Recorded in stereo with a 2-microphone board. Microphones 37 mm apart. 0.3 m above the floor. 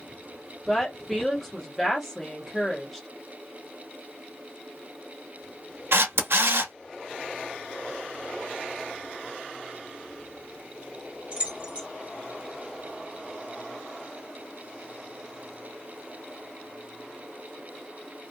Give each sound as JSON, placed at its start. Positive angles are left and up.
{"t": 0.7, "sound": "a woman speaking", "side_deg": 5, "distance_m": 1.2}
{"t": 5.9, "sound": "a camera shutter", "side_deg": -75, "distance_m": 0.7}
{"t": 11.3, "sound": "keys jangling", "side_deg": -30, "distance_m": 1.4}